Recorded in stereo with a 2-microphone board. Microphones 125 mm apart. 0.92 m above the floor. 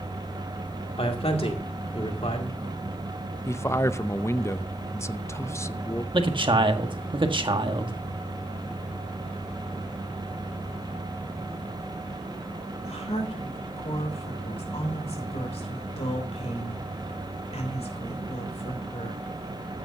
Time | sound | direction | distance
1.0 | a man speaking | 50° left (ahead or behind) | 2.5 m
3.5 | a man speaking | 20° left (ahead or behind) | 0.6 m
6.1 | a man speaking | 40° right (ahead or behind) | 1.4 m
12.8 | a woman speaking | 60° left (ahead or behind) | 3 m